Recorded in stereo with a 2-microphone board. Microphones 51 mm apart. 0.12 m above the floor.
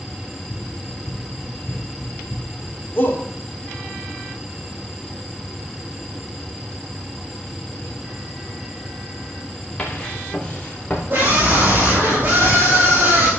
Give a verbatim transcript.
Bu.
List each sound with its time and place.
0.2 s running footsteps: 25° left (ahead or behind), 4.5 m; by 2.8 s centre (ahead or behind), 3.5 m
3.0 s a shout: 35° left (ahead or behind), 5.5 m
9.8 s writing: 20° left (ahead or behind), 4 m
11.1 s a scream: 40° right (ahead or behind), 6 m